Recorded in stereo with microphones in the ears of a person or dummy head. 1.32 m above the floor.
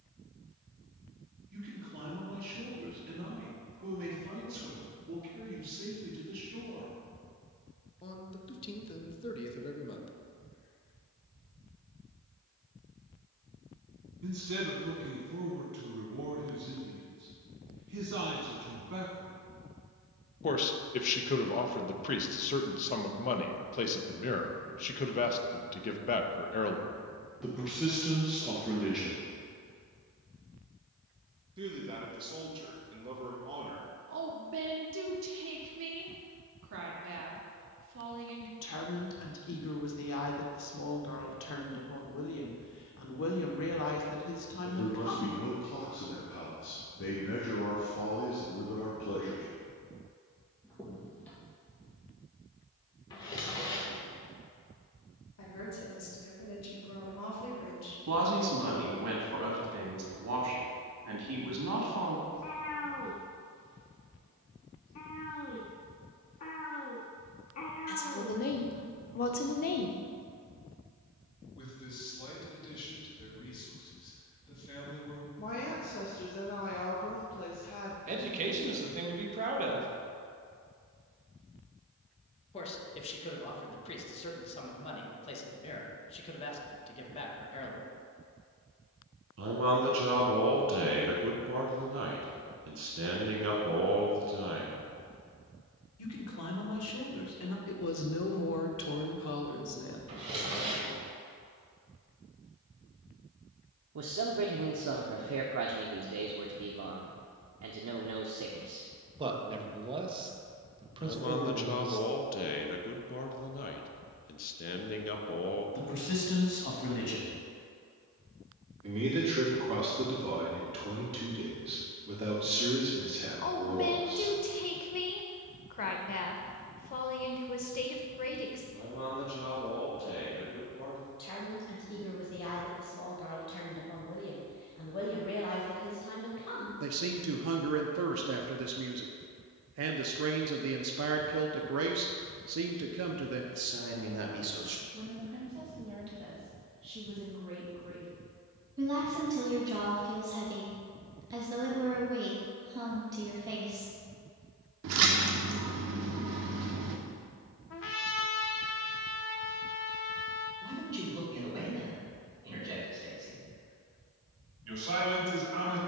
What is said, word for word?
You can climb on my shoulders, and I, who am a fine swimmer, will carry you safely to the shore. On the fifteenth and thirtieth of every month. Instead of looking forward to the reward of his impudence, his eyes are turned backward. Of course, if she could have offered the priest a certain sum of money in place of the mirror, she could have asked him to give back her heirloom. The persistence of religion. Clearly that of the soldier and lover of honor. Oh, Ben, do take me, cried Bab, falling in. Determined and eager was the eye that the small girl turned upon William, and William realized that his time had come. There must be no clocks in that palace. They measure our follies and limit our pleasures. I heard, said Missus Pepper, that you've grown awfully rich. Flossie's money went for other things like washing, and he was not fond of... Ow! Ow! Ow! Ow! As for the name, what's in a name? With this slight addition to their resources, the family were... My ancestors and I, our birthplace had... Education is the thing to be proud of. Of course, if she could have offered the priest a certain sum of money in place of the mirror, she could have asked him to give back her heirloom. I'm on the job all day and a good part of the night, and standing up all the time. You can climb on my shoulders, and I... It was no more torn collards then. Was celebrating Moonsong for a fair progeny whose days were to be long, and to know no sickness. But nevertheless, the principal I'm on the job all day and a good part of the night, and standing up all... The persistence of religion. We made the trip across the divide in twenty-two days, without serious mishap or loss. Oh, Ben, do take me, cried Bab, falling into a state of great excitement. I'm on the job all day and a good part of... Determined and eager was the eye that the small girl turned upon William, and William realized that his time had come. They seemed to hunger and thirst after this music, and the strains of the inspired Celtic grace seemed to come to them. The sign may not be so strong. When the princess learned this, she was in great grief. Relax until your jaw feels heavy, as though it were a weight hung to your face. Why don't you look the other way, then? Interjected Stacy. Your silence is anathema.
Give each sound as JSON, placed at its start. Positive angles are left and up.
{"t": 1.5, "sound": "a man speaking", "side_deg": -50, "distance_m": 2.5}
{"t": 8.0, "sound": "a man speaking", "side_deg": 25, "distance_m": 0.8}
{"t": 14.2, "sound": "a man speaking", "side_deg": -60, "distance_m": 1.2}
{"t": 20.4, "sound": "a man speaking", "side_deg": 40, "distance_m": 0.6}
{"t": 27.4, "sound": "a man speaking", "side_deg": -5, "distance_m": 1.0}
{"t": 31.6, "sound": "a man speaking", "side_deg": -25, "distance_m": 1.7}
{"t": 34.1, "sound": "a woman speaking", "side_deg": -65, "distance_m": 1.0}
{"t": 38.6, "sound": "a woman speaking", "side_deg": 65, "distance_m": 1.0}
{"t": 44.6, "sound": "a man speaking", "side_deg": 60, "distance_m": 0.9}
{"t": 50.6, "sound": "a crack", "side_deg": 10, "distance_m": 1.8}
{"t": 53.1, "sound": "a drawer", "side_deg": 20, "distance_m": 1.0}
{"t": 55.4, "sound": "a woman speaking", "side_deg": 80, "distance_m": 1.9}
{"t": 58.1, "sound": "a woman speaking", "side_deg": -85, "distance_m": 1.9}
{"t": 62.3, "sound": "a cat meowing", "side_deg": 25, "distance_m": 0.7}
{"t": 67.9, "sound": "a woman speaking", "side_deg": 45, "distance_m": 0.6}
{"t": 71.5, "sound": "a man speaking", "side_deg": 25, "distance_m": 2.5}
{"t": 75.4, "sound": "a woman speaking", "side_deg": 45, "distance_m": 0.8}
{"t": 78.1, "sound": "a man speaking", "side_deg": -40, "distance_m": 1.3}
{"t": 82.5, "sound": "a man speaking", "side_deg": 30, "distance_m": 1.2}
{"t": 89.4, "sound": "a man speaking", "side_deg": -60, "distance_m": 1.3}
{"t": 96.0, "sound": "a man speaking", "side_deg": 70, "distance_m": 1.2}
{"t": 97.7, "sound": "a woman speaking", "side_deg": 60, "distance_m": 0.9}
{"t": 100.1, "sound": "a drawer", "side_deg": -35, "distance_m": 2.5}
{"t": 104.0, "sound": "a man speaking", "side_deg": -70, "distance_m": 0.6}
{"t": 109.2, "sound": "a man speaking", "side_deg": -25, "distance_m": 0.8}
{"t": 111.0, "sound": "a man speaking", "side_deg": 45, "distance_m": 0.6}
{"t": 115.8, "sound": "a man speaking", "side_deg": 55, "distance_m": 1.4}
{"t": 118.8, "sound": "a man speaking", "side_deg": -35, "distance_m": 2.5}
{"t": 123.4, "sound": "a woman speaking", "side_deg": 40, "distance_m": 0.8}
{"t": 128.7, "sound": "a man speaking", "side_deg": 60, "distance_m": 1.8}
{"t": 131.2, "sound": "a woman speaking", "side_deg": 50, "distance_m": 1.1}
{"t": 136.8, "sound": "a man speaking", "side_deg": -70, "distance_m": 0.5}
{"t": 143.5, "sound": "a man speaking", "side_deg": -60, "distance_m": 1.3}
{"t": 144.9, "sound": "a woman speaking", "side_deg": -35, "distance_m": 2.0}
{"t": 148.8, "sound": "a woman speaking", "side_deg": -20, "distance_m": 1.7}
{"t": 154.8, "sound": "a splash", "side_deg": -65, "distance_m": 0.8}
{"t": 157.7, "sound": "a trumpet", "side_deg": 60, "distance_m": 0.7}
{"t": 160.6, "sound": "a man speaking", "side_deg": -20, "distance_m": 2.5}
{"t": 164.7, "sound": "a man speaking", "side_deg": -80, "distance_m": 2.5}